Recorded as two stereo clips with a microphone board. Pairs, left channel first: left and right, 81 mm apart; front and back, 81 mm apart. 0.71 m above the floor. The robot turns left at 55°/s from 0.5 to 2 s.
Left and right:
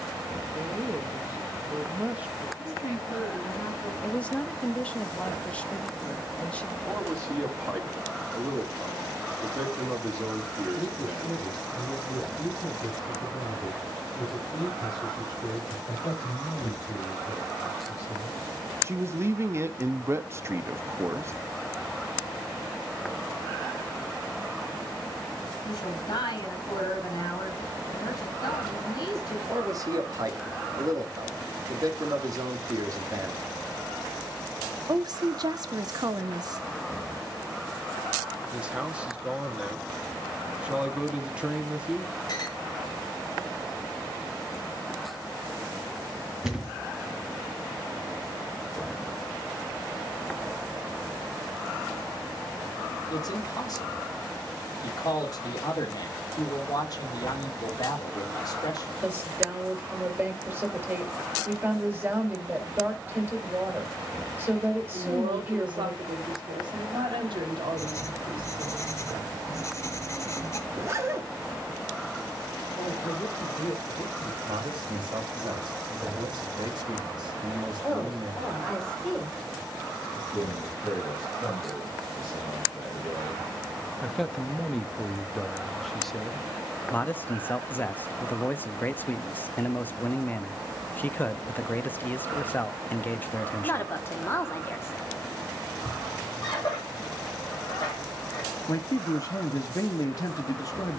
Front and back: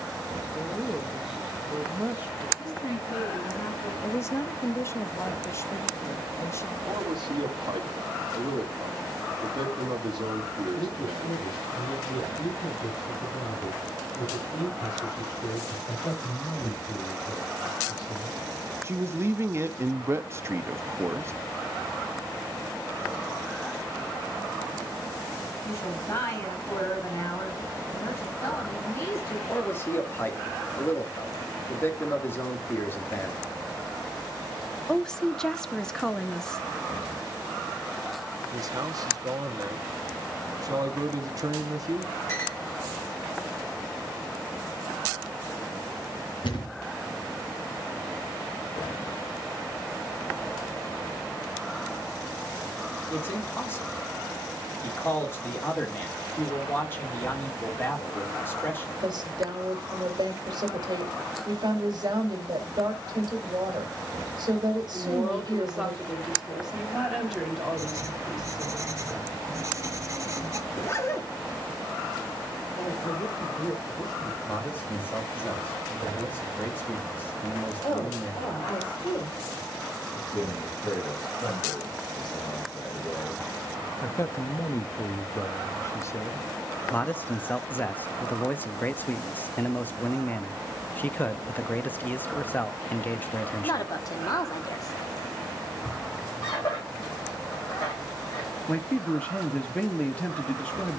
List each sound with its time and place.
0.5 s a man speaking: 60° right, 1.0 m; by 2.5 s 140° right, 1.0 m
2.6 s a woman speaking: 35° left, 7.5 m
4.0 s a woman speaking: 25° left, 0.7 m
6.8 s a man speaking: 150° right, 2 m
10.8 s a man speaking: 50° left, 9 m
15.9 s a man speaking: 40° left, 4.5 m
18.8 s a man speaking: 135° right, 0.7 m
25.6 s a woman speaking: 55° left, 5.5 m
29.5 s a man speaking: 60° right, 1.7 m
34.9 s a woman speaking: 80° right, 0.9 m
38.5 s a man speaking: 165° right, 1.0 m
42.3 s a clink: 55° left, 5 m
46.4 s a thud: 10° right, 2.5 m
53.1 s a man speaking: 60° left, 1.9 m
59.0 s a woman speaking: 155° right, 3 m
64.9 s a woman speaking: 95° right, 3 m
67.8 s writing: 135° left, 1.4 m
70.7 s a zipper: 45° right, 1.7 m
72.8 s a man speaking: 40° left, 2 m
74.5 s a man speaking: 70° right, 3 m
77.8 s a woman speaking: 5° left, 3.5 m
80.1 s a man speaking: 35° left, 7.5 m
84.0 s a man speaking: 5° left, 0.7 m
86.9 s a man speaking: 45° left, 0.5 m
93.6 s a woman speaking: 35° left, 1.2 m
95.8 s a squeak: 45° left, 9 m
98.7 s a man speaking: 65° left, 0.8 m